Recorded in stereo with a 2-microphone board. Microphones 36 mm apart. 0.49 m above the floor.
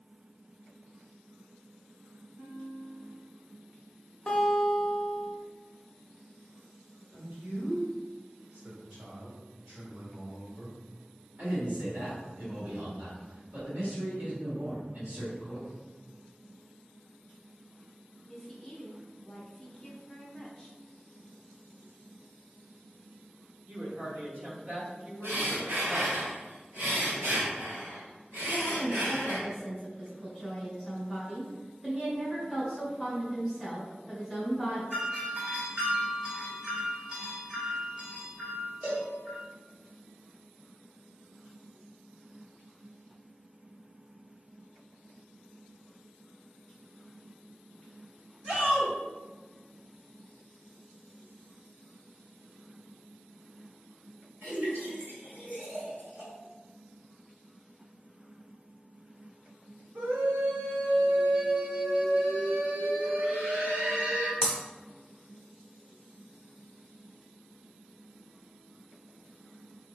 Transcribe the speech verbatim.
I didn't say that, it will be on that. But the mystery is no more. Insert quote. Is he eating like Fekir very much? You would hardly attempt that if you were I haven't had a sense of physical joy in his own body, but he had never felt so fond of himself, of his own body.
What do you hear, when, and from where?
2.4 s a guitar: 25° right (ahead or behind), 1.1 m
4.3 s a guitar: 20° left (ahead or behind), 0.9 m
7.1 s a man speaking: 50° right (ahead or behind), 1.9 m
11.4 s a man speaking: 50° right (ahead or behind), 1.7 m
18.3 s a woman speaking: 15° left (ahead or behind), 0.8 m
23.7 s a woman speaking: 40° right (ahead or behind), 0.8 m
25.2 s breathing: 65° right (ahead or behind), 0.9 m
28.5 s a woman speaking: 15° right (ahead or behind), 2.0 m
34.9 s a doorbell: 20° right (ahead or behind), 1.1 m
38.8 s a cowbell: 45° right (ahead or behind), 1.5 m
48.5 s a shout: 35° right (ahead or behind), 1.4 m
54.4 s a splash: 55° right (ahead or behind), 1.7 m
60.0 s a scream: 50° right (ahead or behind), 1.6 m
64.4 s breaking glass: 25° right (ahead or behind), 0.7 m